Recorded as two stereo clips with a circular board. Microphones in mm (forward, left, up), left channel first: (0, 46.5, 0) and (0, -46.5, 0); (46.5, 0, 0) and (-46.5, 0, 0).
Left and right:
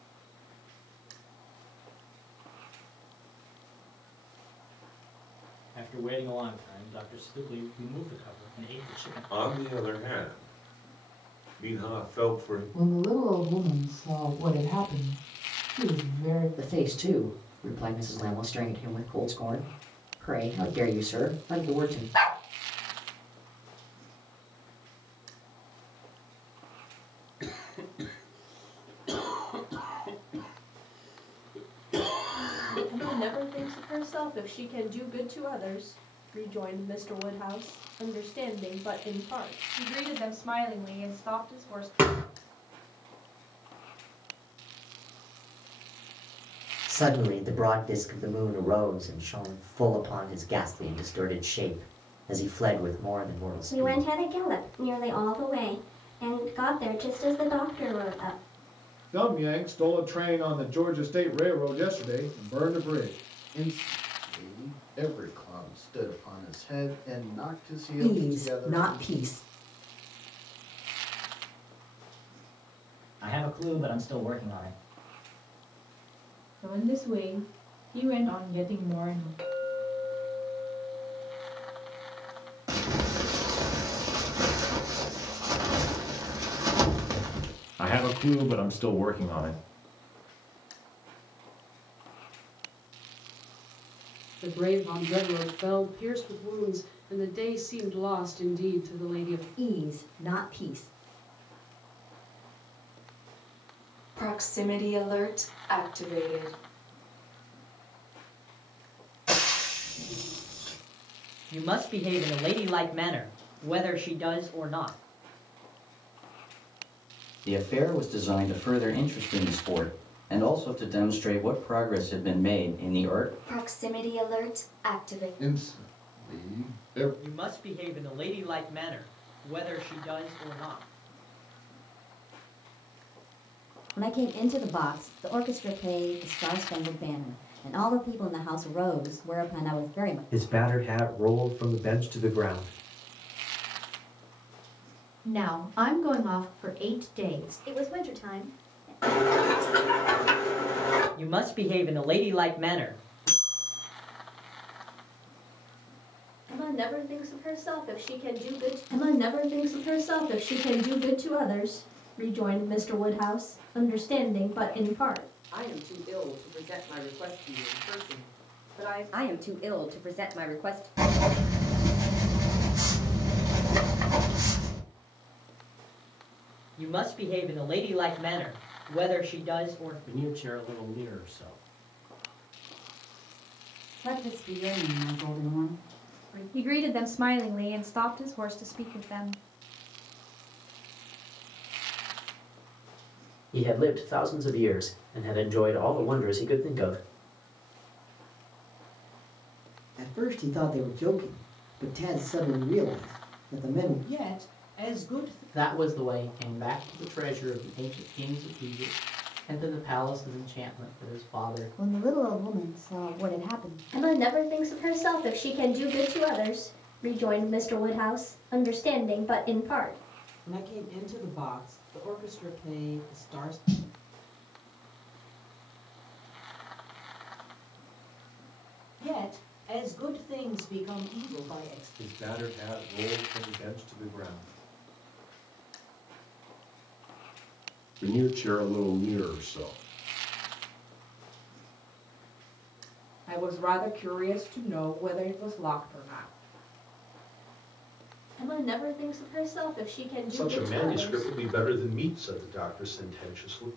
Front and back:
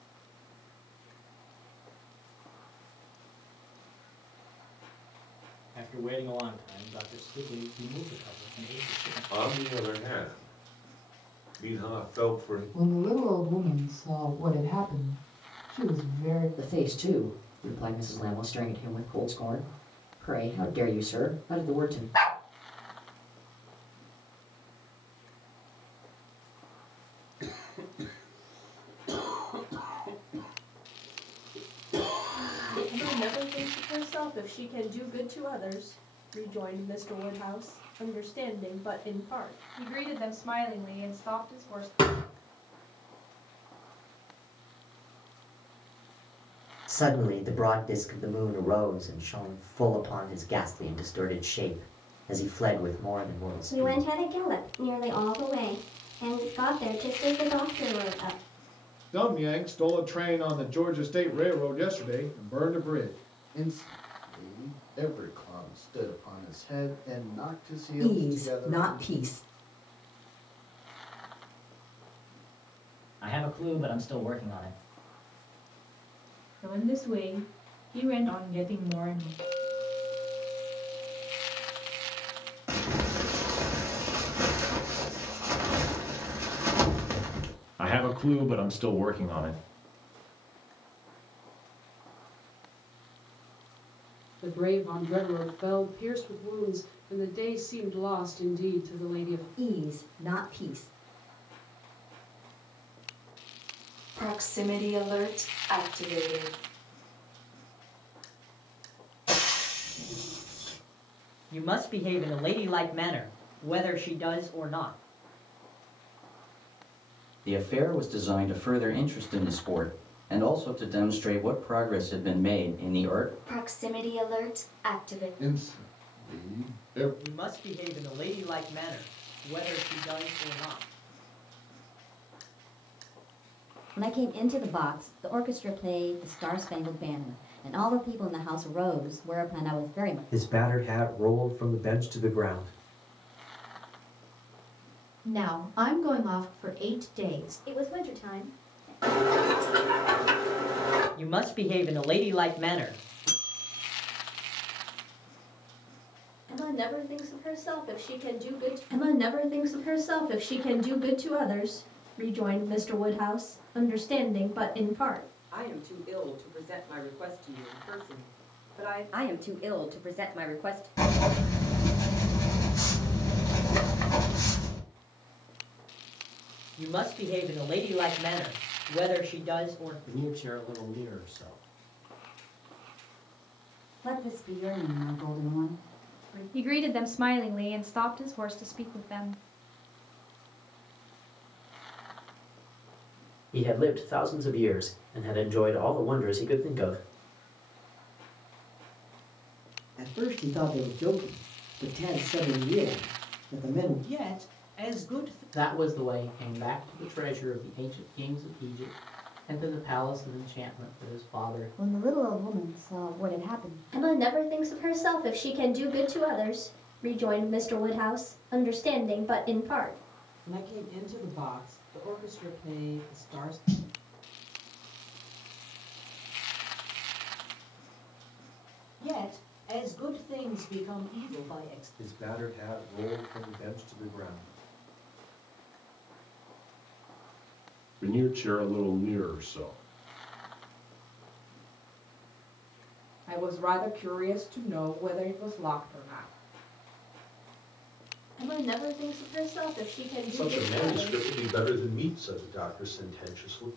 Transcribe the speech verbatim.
After waiting a long time, Doctor Stigley removed the cover and ate the chicken. On the other hand, Minha felt for... When the little old woman saw what had happened, she was very... The face, too, replied Missus Lamel, staring at him with cold scorn. Pray, how dare you, sir? Out of the word to me. She never thinks of herself if she can do good to others, rejoined Mister Woodhouse, understanding but in part. He greeted them smilingly and stopped his horse. Suddenly, the broad disk of the moon arose and shone full upon his ghastly and distorted shape as he fled with more than mortal speed. We went at a gallop nearly all the way, and got there just as the doctor rode up. Some Yank stole a train on the Georgia State Railroad yesterday and burned a bridge. Instantly, every cloud stood upon his head and knocked his heels Ease, together. Not peace. I have a clue, but I'm still working on it. So in this way, he went on getting more and more. I have a clue, but I'm still working on it. The brave von Brederode fell, pierced with wounds, and the day seemed lost indeed to the Lady of Ease, not peace. Proximity alert activated. You must behave in a ladylike manner, whether she does or not. The affair was designed to further interest in the sport, and also to demonstrate what progress had been made in the art. Proximity alert activate. Instantly. You must behave in a ladylike manner, whether she does or not. When I came into the box, the orchestra played the Star-Spangled Banner, and all the people in the house rose, whereupon I was very much... His battered hat rolled from the bench to the ground. Now, I'm going off for eight days. It was winter time. You must behave in a ladylike manner. Emma never thinks of herself if she can do good. Emma never thinks of herself if she can do good to others, rejoined Mister Woodhouse, understanding but in part. I am too ill to present my request to you in person, but I... I am too ill to present my request... You must behave in a ladylike manner, whether she does or... Bring your chair a little nearer, so. Let this be your name, my golden one. He greeted them smilingly and stopped his horse to speak with them. He had lived thousands of years and had enjoyed all the wonders he could think of. At first he thought they were joking, but Taz suddenly realized that the men... Yet, as good... That was the way he came back to the treasure of the ancient kings of Egypt and to the palace of enchantment that his father... When the little old woman saw what had happened... Emma never thinks of herself if she can do good to others, rejoined Mister Woodhouse, understanding but in part. When I came into the box, the orchestra played the Stars... Yet, as good things become evil by ex... His battered hat rolled from the bench to the ground. Bring your chair a little nearer, so. I was rather curious to know whether it was locked or not. Emma never thinks of herself if she can do Such a manuscript would be better than meat, said the doctor sententiously.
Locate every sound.
5.8 s a man speaking: 140° left, 1.5 m
9.3 s a man speaking: 40° left, 1.4 m
12.7 s a woman speaking: 45° left, 2 m
16.6 s a man speaking: 10° right, 1.2 m
22.1 s a dog barking: 50° left, 1.8 m
27.4 s a cough: 175° right, 0.7 m
32.9 s a woman speaking: 25° left, 0.9 m
39.8 s a woman speaking: 25° right, 1.1 m
42.0 s a thud: 20° right, 1.7 m
46.9 s a man speaking: 50° right, 0.9 m
53.7 s a woman speaking: 35° left, 1.9 m
59.1 s a man speaking: 75° right, 0.7 m
63.5 s a man speaking: 20° left, 1.6 m
68.0 s a woman speaking: 45° left, 0.8 m
73.2 s a man speaking: 70° right, 1.3 m
76.6 s a woman speaking: 85° right, 1.0 m
79.4 s a clink: 10° right, 1.3 m
82.7 s crumpling: 125° right, 0.5 m
87.8 s a man speaking: 115° left, 0.5 m
94.4 s a woman speaking: 5° right, 1.4 m
99.6 s a woman speaking: 140° left, 0.9 m
104.2 s a woman speaking: 130° left, 1.5 m
109.3 s frying: 10° left, 0.9 m
111.5 s a woman speaking: 30° right, 0.5 m
117.5 s a man speaking: 130° left, 1.6 m
123.5 s a woman speaking: 60° left, 0.8 m
125.4 s a man speaking: 150° left, 0.9 m
127.2 s a woman speaking: 20° right, 0.7 m
134.0 s a woman speaking: 120° left, 0.6 m
140.3 s a man speaking: 35° left, 0.9 m
145.2 s a woman speaking: 155° right, 0.8 m
147.7 s a woman speaking: 5° right, 1.5 m
149.0 s dishes clattering: 140° left, 0.9 m
151.2 s a woman speaking: 55° right, 0.6 m
153.3 s a bell: 35° left, 1.7 m
156.5 s a woman speaking: 25° right, 1.4 m
158.9 s a woman speaking: 95° left, 0.9 m
165.5 s a woman speaking: 120° right, 1.0 m
169.1 s a woman speaking: 130° right, 0.7 m
171.0 s writing: 45° right, 1.1 m
176.8 s a woman speaking: 130° right, 0.9 m
180.1 s a man speaking: 15° right, 1.9 m
184.0 s a woman speaking: 30° left, 1.9 m
186.5 s a woman speaking: 115° right, 0.6 m
193.5 s a man speaking: 60° left, 1.3 m
200.0 s a man speaking: 130° right, 0.8 m
204.1 s a man speaking: 80° left, 0.8 m
205.5 s a man speaking: 40° left, 1.9 m
211.8 s a woman speaking: 145° left, 0.5 m
213.9 s a woman speaking: 140° left, 1.6 m
220.5 s a woman speaking: 170° left, 0.8 m
223.7 s a snare drum: 55° left, 0.9 m
229.0 s a man speaking: 15° right, 1.5 m
232.0 s a man speaking: 15° right, 1.2 m
238.0 s a man speaking: 135° left, 0.8 m
243.3 s a woman speaking: 145° left, 0.8 m
248.4 s a woman speaking: 45° left, 2 m
250.3 s a man speaking: 10° right, 1.7 m